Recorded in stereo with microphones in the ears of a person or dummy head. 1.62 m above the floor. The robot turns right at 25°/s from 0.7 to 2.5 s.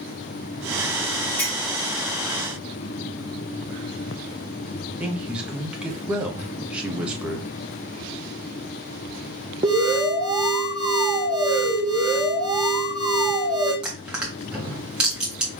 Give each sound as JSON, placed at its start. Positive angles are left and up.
{"t": 1.4, "sound": "a clink", "side_deg": 20, "distance_m": 0.9}
{"t": 5.0, "sound": "a man speaking", "side_deg": -5, "distance_m": 0.8}
{"t": 9.6, "sound": "an alarm", "side_deg": -15, "distance_m": 0.9}
{"t": 13.8, "sound": "crushing", "side_deg": -5, "distance_m": 1.5}